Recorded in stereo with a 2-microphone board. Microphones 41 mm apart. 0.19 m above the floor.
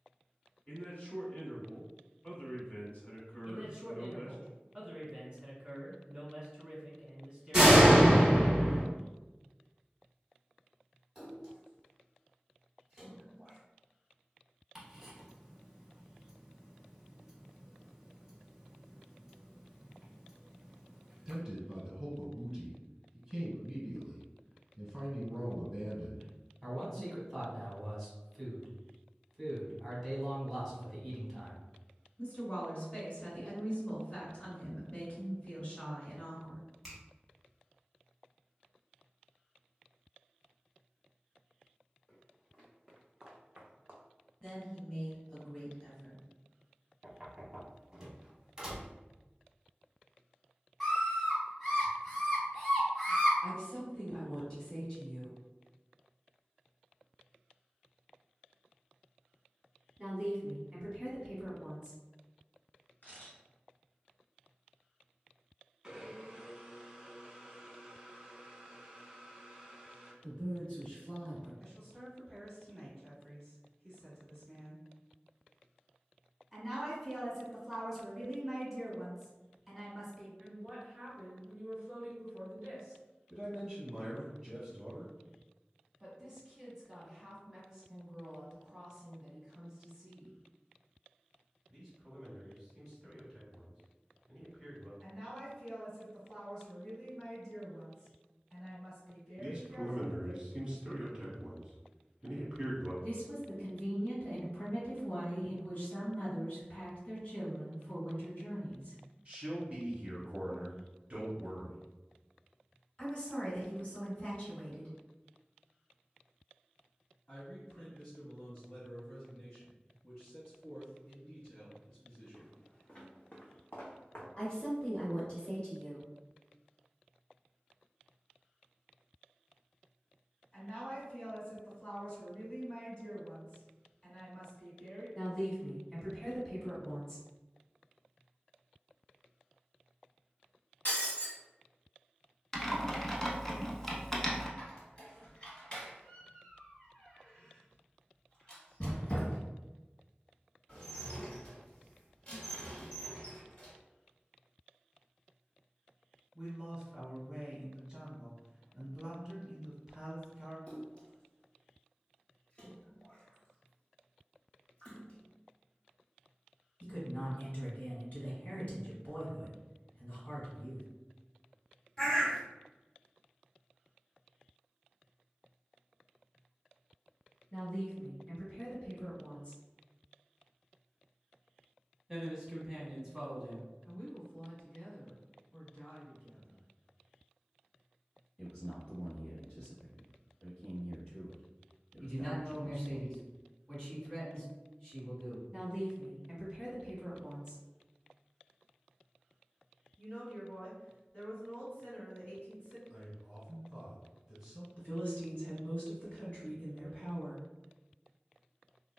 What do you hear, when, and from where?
0.7 s a man speaking: 30° left (ahead or behind), 1.5 m
3.5 s a man speaking: 15° right (ahead or behind), 1.1 m
7.5 s a door slam: 15° right (ahead or behind), 1.0 m
11.2 s a splash: 5° right (ahead or behind), 1.5 m
14.8 s ticking: 10° right (ahead or behind), 0.9 m
21.2 s a man speaking: 5° right (ahead or behind), 1.3 m
26.6 s a man speaking: 5° left (ahead or behind), 1.0 m
32.2 s a woman speaking: 30° left (ahead or behind), 1.5 m
36.8 s a finger snap: centre (ahead or behind), 1.0 m
42.1 s footsteps: 25° left (ahead or behind), 1.2 m; by 44.0 s 60° right (ahead or behind), 0.6 m
44.4 s a woman speaking: 20° left (ahead or behind), 1.5 m
47.0 s knocking: 20° right (ahead or behind), 0.6 m
50.8 s a scream: centre (ahead or behind), 1.0 m
53.4 s a woman speaking: 15° left (ahead or behind), 1.9 m
60.0 s a woman speaking: 30° right (ahead or behind), 1.5 m
63.0 s a camera shutter: 45° left (ahead or behind), 1.4 m
65.8 s a blender: 20° right (ahead or behind), 0.7 m
70.2 s a man speaking: 30° left (ahead or behind), 1.5 m
71.6 s a woman speaking: 10° left (ahead or behind), 1.9 m
76.5 s a woman speaking: 5° right (ahead or behind), 1.0 m
80.4 s a woman speaking: 5° right (ahead or behind), 1.2 m
83.3 s a man speaking: 10° right (ahead or behind), 1.6 m
86.0 s a woman speaking: 15° right (ahead or behind), 1.2 m
91.7 s a man speaking: centre (ahead or behind), 1.9 m
95.0 s a woman speaking: centre (ahead or behind), 1.5 m
99.4 s a man speaking: 30° right (ahead or behind), 1.3 m
103.0 s a woman speaking: 40° left (ahead or behind), 1.6 m
109.2 s a man speaking: 25° right (ahead or behind), 1.4 m
113.0 s a woman speaking: 30° left (ahead or behind), 1.7 m
117.3 s a man speaking: 20° left (ahead or behind), 1.5 m
122.3 s footsteps: 20° left (ahead or behind), 1.2 m; by 124.3 s 80° left, 0.9 m
124.4 s a woman speaking: 30° left (ahead or behind), 1.1 m
130.5 s a woman speaking: 25° left (ahead or behind), 1.7 m
135.2 s a woman speaking: 10° left (ahead or behind), 1.4 m
140.8 s breaking glass: 55° left (ahead or behind), 1.4 m
142.5 s typing on a keyboard: 10° left (ahead or behind), 0.6 m
144.6 s a squeak: 25° left (ahead or behind), 1.6 m
150.7 s dishes clattering: 30° left (ahead or behind), 1.5 m
156.3 s a man speaking: 15° right (ahead or behind), 1.1 m
160.7 s a splash: 35° left (ahead or behind), 0.9 m
166.8 s a man speaking: 40° left (ahead or behind), 1.4 m
172.0 s a bird: 10° left (ahead or behind), 0.7 m
177.5 s a woman speaking: 35° left (ahead or behind), 1.9 m
182.1 s a man speaking: 15° right (ahead or behind), 1.1 m
183.8 s a woman speaking: 25° left (ahead or behind), 1.1 m
188.4 s a man speaking: 20° left (ahead or behind), 1.1 m
192.0 s a man speaking: 20° left (ahead or behind), 1.7 m
195.5 s a woman speaking: 10° right (ahead or behind), 1.6 m
200.0 s a woman speaking: 35° left (ahead or behind), 1.7 m
202.9 s a man speaking: 5° right (ahead or behind), 1.4 m
204.8 s a woman speaking: 35° left (ahead or behind), 1.5 m